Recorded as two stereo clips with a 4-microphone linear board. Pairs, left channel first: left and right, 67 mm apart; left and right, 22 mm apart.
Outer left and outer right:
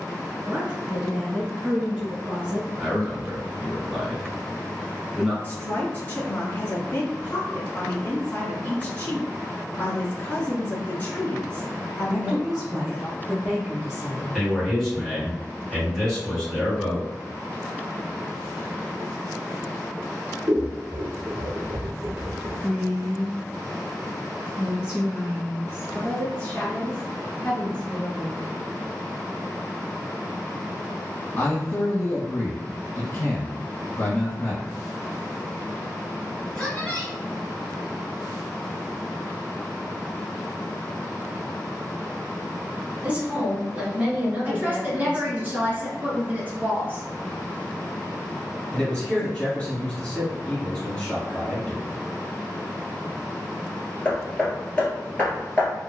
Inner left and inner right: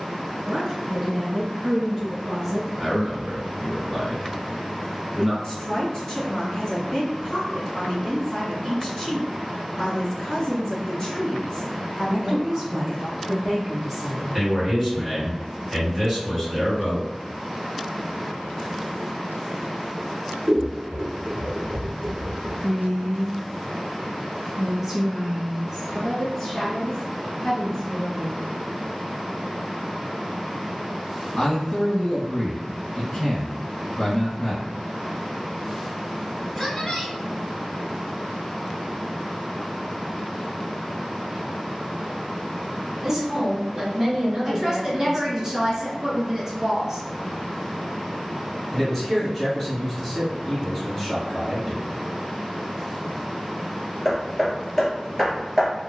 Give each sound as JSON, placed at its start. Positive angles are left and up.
{"t": 0.5, "sound": "a woman speaking", "side_deg": -20, "distance_m": 1.3}
{"t": 2.8, "sound": "a man speaking", "side_deg": 5, "distance_m": 1.2}
{"t": 5.4, "sound": "a woman speaking", "side_deg": 30, "distance_m": 1.9}
{"t": 12.1, "sound": "a woman speaking", "side_deg": -5, "distance_m": 1.2}
{"t": 14.3, "sound": "a man speaking", "side_deg": 5, "distance_m": 2.0}
{"t": 20.5, "sound": "scissors", "side_deg": -60, "distance_m": 0.5}
{"t": 22.6, "sound": "a woman speaking", "side_deg": -15, "distance_m": 1.6}
{"t": 25.9, "sound": "a woman speaking", "side_deg": 20, "distance_m": 1.9}
{"t": 31.4, "sound": "a man speaking", "side_deg": 35, "distance_m": 1.8}
{"t": 36.5, "sound": "a woman speaking", "side_deg": 5, "distance_m": 1.8}
{"t": 43.0, "sound": "a woman speaking", "side_deg": -20, "distance_m": 1.3}
{"t": 44.4, "sound": "a woman speaking", "side_deg": -25, "distance_m": 1.7}
{"t": 48.7, "sound": "a man speaking", "side_deg": 20, "distance_m": 1.6}
{"t": 54.0, "sound": "hammering", "side_deg": 15, "distance_m": 1.4}